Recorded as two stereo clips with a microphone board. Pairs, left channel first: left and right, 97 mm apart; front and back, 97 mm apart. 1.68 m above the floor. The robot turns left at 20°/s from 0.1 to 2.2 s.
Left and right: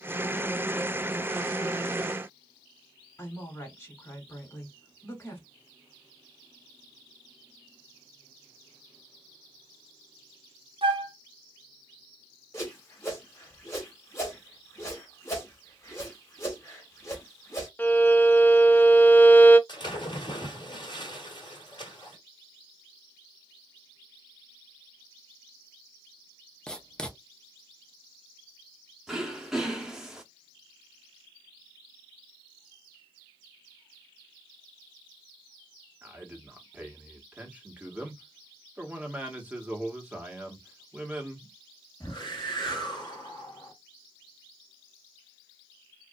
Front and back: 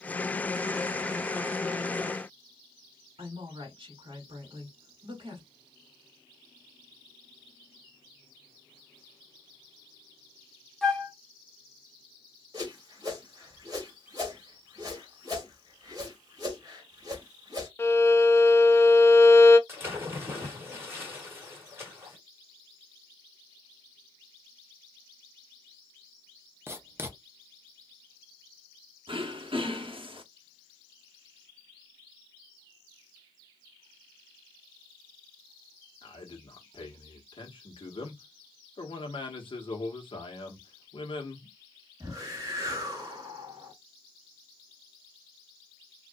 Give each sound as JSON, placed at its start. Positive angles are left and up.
{"t": 3.2, "sound": "a woman speaking", "azimuth_deg": 155, "distance_m": 2.0}
{"t": 10.8, "sound": "a flute", "azimuth_deg": -80, "distance_m": 0.8}
{"t": 12.5, "sound": "a whoosh", "azimuth_deg": 140, "distance_m": 2.0}
{"t": 17.8, "sound": "a violin", "azimuth_deg": 40, "distance_m": 0.6}
{"t": 19.7, "sound": "a splash", "azimuth_deg": 120, "distance_m": 2.5}
{"t": 26.7, "sound": "writing", "azimuth_deg": 160, "distance_m": 0.7}
{"t": 29.1, "sound": "throat clearing", "azimuth_deg": -175, "distance_m": 0.8}
{"t": 36.0, "sound": "a man speaking", "azimuth_deg": -15, "distance_m": 1.4}
{"t": 42.0, "sound": "a whoosh", "azimuth_deg": 130, "distance_m": 1.9}